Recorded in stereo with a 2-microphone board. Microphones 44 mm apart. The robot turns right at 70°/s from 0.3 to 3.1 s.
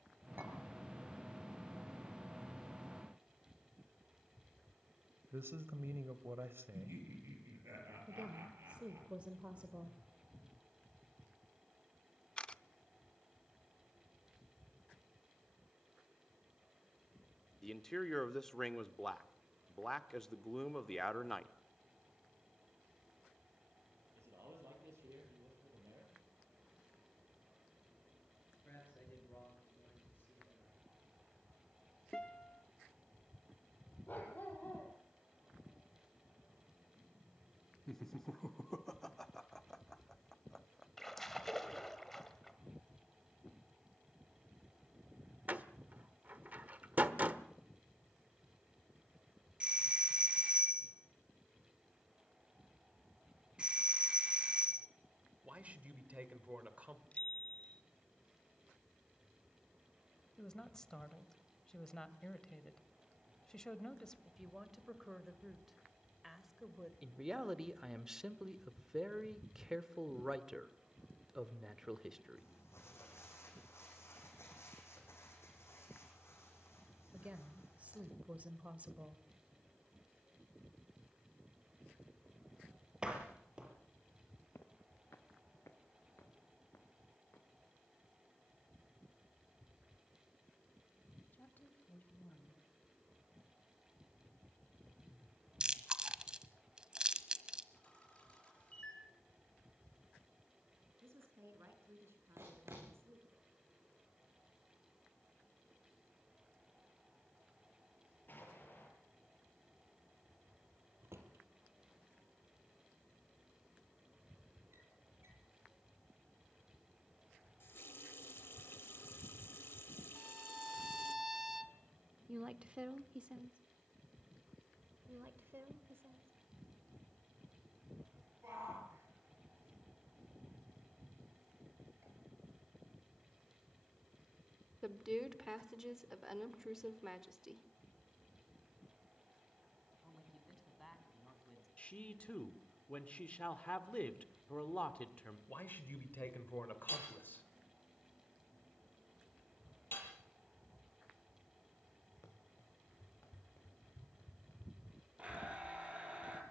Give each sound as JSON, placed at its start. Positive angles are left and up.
{"t": 0.4, "sound": "a clink", "side_deg": -50, "distance_m": 6.5}
{"t": 5.3, "sound": "a man speaking", "side_deg": -65, "distance_m": 1.6}
{"t": 6.7, "sound": "laughter", "side_deg": -85, "distance_m": 7.5}
{"t": 8.1, "sound": "a woman speaking", "side_deg": -30, "distance_m": 1.6}
{"t": 12.4, "sound": "a camera shutter", "side_deg": 25, "distance_m": 0.5}
{"t": 17.6, "sound": "a man speaking", "side_deg": 10, "distance_m": 0.9}
{"t": 24.1, "sound": "a man speaking", "side_deg": -80, "distance_m": 9.0}
{"t": 28.6, "sound": "a man speaking", "side_deg": 45, "distance_m": 9.5}
{"t": 32.1, "sound": "a guitar", "side_deg": 25, "distance_m": 1.1}
{"t": 34.1, "sound": "a dog barking", "side_deg": 45, "distance_m": 6.5}
{"t": 37.9, "sound": "laughter", "side_deg": 10, "distance_m": 0.7}
{"t": 41.0, "sound": "a splash", "side_deg": 5, "distance_m": 1.8}
{"t": 45.5, "sound": "a door slam", "side_deg": -40, "distance_m": 1.2}
{"t": 49.6, "sound": "a doorbell", "side_deg": -25, "distance_m": 1.2}
{"t": 55.4, "sound": "a man speaking", "side_deg": -30, "distance_m": 2.0}
{"t": 57.1, "sound": "a bicycle bell", "side_deg": 30, "distance_m": 2.0}
{"t": 60.4, "sound": "a woman speaking", "side_deg": 15, "distance_m": 1.8}
{"t": 64.2, "sound": "a woman speaking", "side_deg": -5, "distance_m": 1.9}
{"t": 67.0, "sound": "a man speaking", "side_deg": -10, "distance_m": 1.2}
{"t": 72.4, "sound": "crumpling", "side_deg": 70, "distance_m": 6.0}
{"t": 77.1, "sound": "a woman speaking", "side_deg": -35, "distance_m": 1.7}
{"t": 83.0, "sound": "a door slam", "side_deg": -20, "distance_m": 6.5}
{"t": 84.5, "sound": "footsteps", "side_deg": 75, "distance_m": 1.8}
{"t": 91.3, "sound": "a woman speaking", "side_deg": 40, "distance_m": 3.0}
{"t": 95.6, "sound": "chewing", "side_deg": -20, "distance_m": 1.4}
{"t": 97.7, "sound": "a camera shutter", "side_deg": 25, "distance_m": 7.0}
{"t": 101.0, "sound": "a woman speaking", "side_deg": -75, "distance_m": 4.5}
{"t": 102.4, "sound": "writing", "side_deg": -70, "distance_m": 7.5}
{"t": 108.3, "sound": "an explosion", "side_deg": 50, "distance_m": 8.5}
{"t": 111.0, "sound": "a drawer", "side_deg": -80, "distance_m": 3.0}
{"t": 117.6, "sound": "a running tap", "side_deg": 60, "distance_m": 1.2}
{"t": 120.2, "sound": "a violin", "side_deg": -10, "distance_m": 1.5}
{"t": 122.3, "sound": "a woman speaking", "side_deg": -25, "distance_m": 0.9}
{"t": 125.1, "sound": "a woman speaking", "side_deg": -55, "distance_m": 1.3}
{"t": 128.4, "sound": "a shout", "side_deg": -70, "distance_m": 9.0}
{"t": 134.8, "sound": "a woman speaking", "side_deg": -10, "distance_m": 1.4}
{"t": 140.0, "sound": "a man speaking", "side_deg": 0, "distance_m": 3.0}
{"t": 141.8, "sound": "a man speaking", "side_deg": 30, "distance_m": 1.5}
{"t": 145.5, "sound": "a man speaking", "side_deg": 50, "distance_m": 2.0}
{"t": 146.9, "sound": "hammering", "side_deg": 50, "distance_m": 9.5}
{"t": 152.2, "sound": "running footsteps", "side_deg": 85, "distance_m": 4.5}
{"t": 155.2, "sound": "a blender", "side_deg": -30, "distance_m": 5.0}